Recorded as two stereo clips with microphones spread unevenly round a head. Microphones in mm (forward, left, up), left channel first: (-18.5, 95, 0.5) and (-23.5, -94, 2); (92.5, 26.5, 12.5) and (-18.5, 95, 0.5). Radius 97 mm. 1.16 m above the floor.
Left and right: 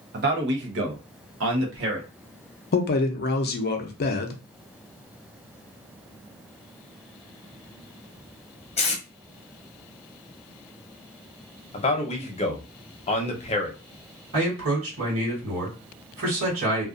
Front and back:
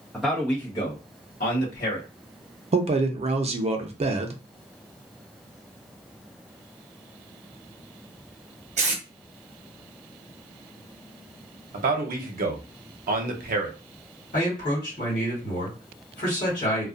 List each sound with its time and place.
0.1 s a man speaking: 130° right, 0.9 m; by 2.1 s 60° right, 1.1 m
2.7 s a man speaking: 120° left, 0.6 m
8.8 s tape being pulled: 140° left, 0.9 m
11.7 s a man speaking: 145° left, 0.8 m
14.3 s a man speaking: 80° right, 1.6 m